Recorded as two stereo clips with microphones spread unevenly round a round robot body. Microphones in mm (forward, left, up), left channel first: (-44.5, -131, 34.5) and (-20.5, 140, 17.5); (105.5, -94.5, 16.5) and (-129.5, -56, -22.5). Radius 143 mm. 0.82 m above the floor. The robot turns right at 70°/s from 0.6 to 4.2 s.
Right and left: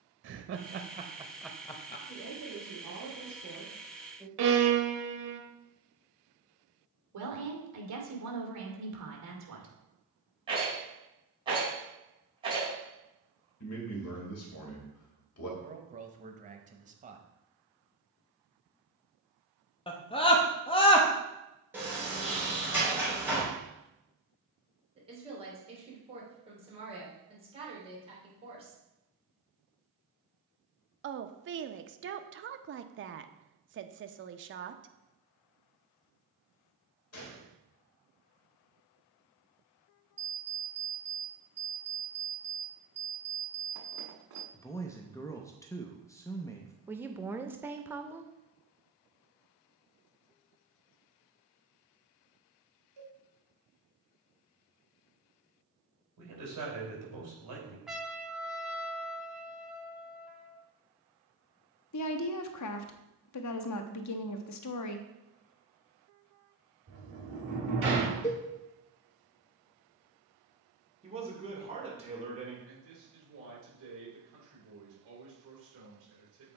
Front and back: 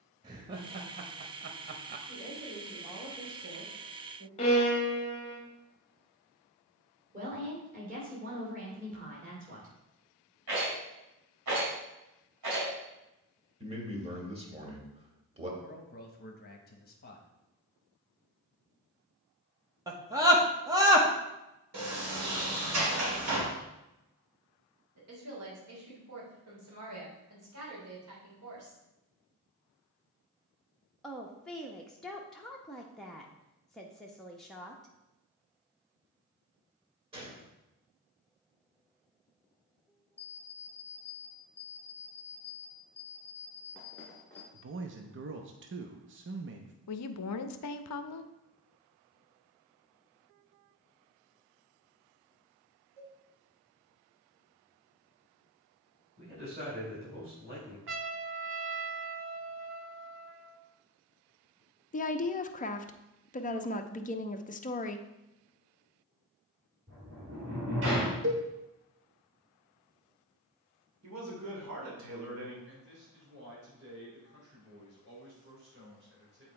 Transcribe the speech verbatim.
Well, Anne, I guess you won over Anthony Pye, that's what. You made me learn this morning. Ble- Oral growth were dragged to the spot. Ah! Ah! The Israelites issued forth from Samaria and scattered the attacking force. Oh, Felix, don't talk like that, said Cicely, shocked. Boys and girls, too, soon made... Were you born in Spain, Pablo? We had decided that the most likely... The idea of craft, but that is not the beginning of the story. He was a good-hearted tailor at any... And this is why today the country boys always throw stones at its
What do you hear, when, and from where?
0.2 s laughter: 110° left, 0.7 m; by 2.0 s 155° right, 0.7 m
2.1 s a woman speaking: 25° left, 2.5 m; by 4.3 s 175° left, 2.5 m
4.4 s a violin: 65° left, 0.9 m
7.1 s a woman speaking: 110° left, 2 m
10.5 s a rattle: 155° left, 4 m
13.6 s a man speaking: 125° right, 2.5 m
15.6 s a man speaking: 40° left, 0.9 m
19.9 s a scream: 155° right, 1.0 m
21.7 s a sliding door: 165° left, 3 m
24.9 s a woman speaking: 155° left, 3.5 m
31.0 s a woman speaking: 90° left, 0.6 m
37.1 s a gunshot: 125° right, 2.5 m
40.2 s an alarm clock: 75° left, 1.4 m
44.5 s a man speaking: 175° right, 0.7 m
46.9 s a woman speaking: 5° left, 0.5 m
53.0 s a cowbell: 95° left, 2.5 m
56.2 s a man speaking: 110° left, 3.5 m
57.9 s a trumpet: 175° left, 0.8 m
61.9 s a woman speaking: 70° right, 0.8 m
66.9 s a sliding door: 125° left, 3 m
68.2 s a cowbell: 165° right, 3 m
71.0 s a man speaking: 150° left, 2.5 m
72.7 s a man speaking: 120° left, 4 m